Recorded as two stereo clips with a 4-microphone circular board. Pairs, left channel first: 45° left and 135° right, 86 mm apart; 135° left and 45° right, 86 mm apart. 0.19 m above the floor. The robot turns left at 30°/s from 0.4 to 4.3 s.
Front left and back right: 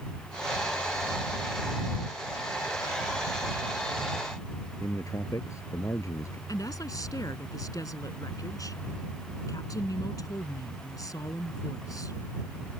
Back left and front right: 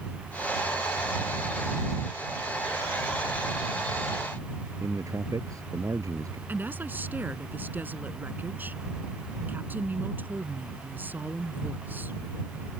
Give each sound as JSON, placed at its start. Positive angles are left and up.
{"t": 4.8, "sound": "a man speaking", "azimuth_deg": -5}
{"t": 6.5, "sound": "a woman speaking", "azimuth_deg": 15}